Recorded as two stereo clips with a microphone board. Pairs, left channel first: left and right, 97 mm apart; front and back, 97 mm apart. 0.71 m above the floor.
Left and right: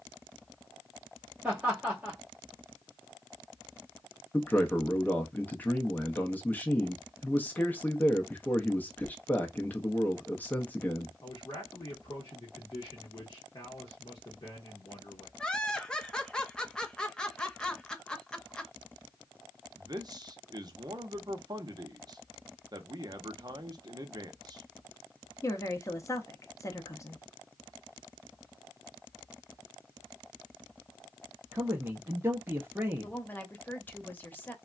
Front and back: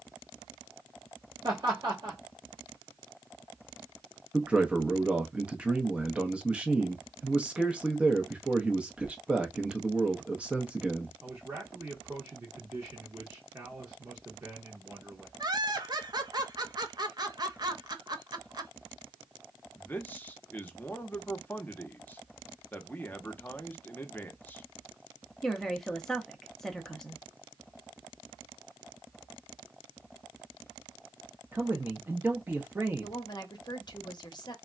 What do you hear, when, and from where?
1.4 s laughter: 160° right, 1.3 m
4.3 s a man speaking: 125° left, 0.7 m
11.2 s a man speaking: 125° left, 1.0 m
15.4 s laughter: 170° left, 0.6 m
19.8 s a man speaking: 65° right, 0.7 m
25.4 s a woman speaking: 85° left, 0.7 m
31.5 s a man speaking: 130° right, 0.6 m
33.0 s a woman speaking: 25° left, 0.9 m